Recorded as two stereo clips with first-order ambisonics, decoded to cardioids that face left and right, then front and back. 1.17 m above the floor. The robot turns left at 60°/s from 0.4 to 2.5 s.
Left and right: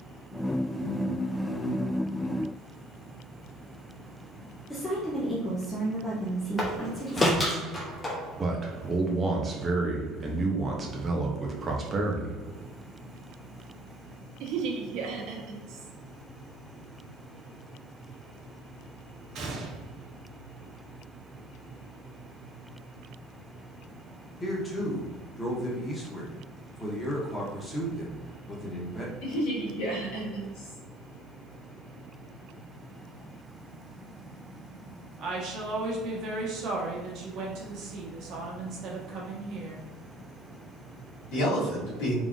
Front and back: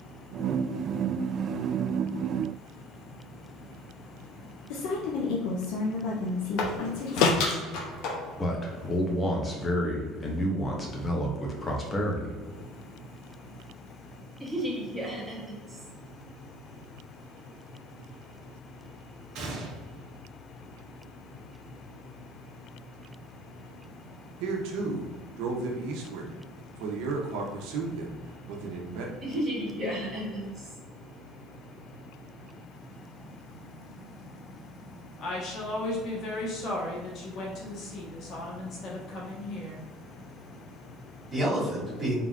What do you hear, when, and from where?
4.7 s a woman speaking: 10° left, 0.6 m
6.6 s a door slam: 15° left, 0.7 m
8.4 s a man speaking: 45° right, 0.5 m
14.4 s a woman speaking: 95° right, 0.9 m
19.4 s a gunshot: 140° right, 1.0 m
24.4 s a man speaking: 165° left, 0.9 m
29.2 s a woman speaking: 110° left, 1.5 m
35.2 s a woman speaking: 45° right, 1.2 m
41.3 s a man speaking: 110° left, 1.9 m